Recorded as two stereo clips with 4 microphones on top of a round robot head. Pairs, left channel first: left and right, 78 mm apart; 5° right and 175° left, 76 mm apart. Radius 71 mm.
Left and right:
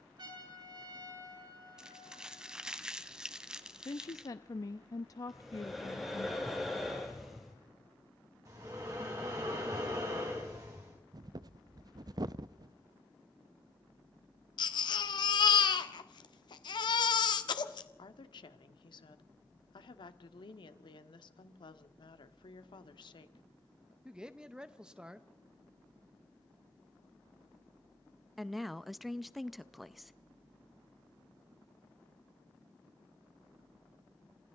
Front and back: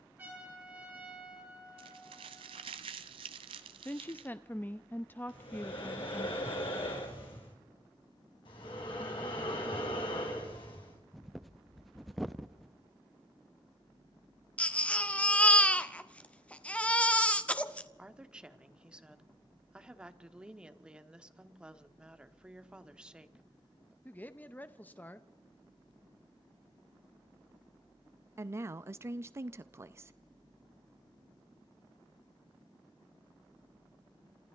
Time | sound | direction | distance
0.2 | a trumpet | 110° right | 6.5 m
1.8 | crumpling | 170° right | 1.0 m
3.9 | a woman speaking | 60° left | 0.6 m
5.3 | breathing | straight ahead | 4 m
8.4 | breathing | 35° right | 3.5 m
11.1 | breathing | 90° right | 0.5 m
14.6 | a baby crying | 70° left | 1.4 m
18.0 | a woman speaking | 100° left | 1.5 m
24.1 | a man speaking | 25° right | 0.8 m
28.4 | a woman speaking | 175° right | 0.7 m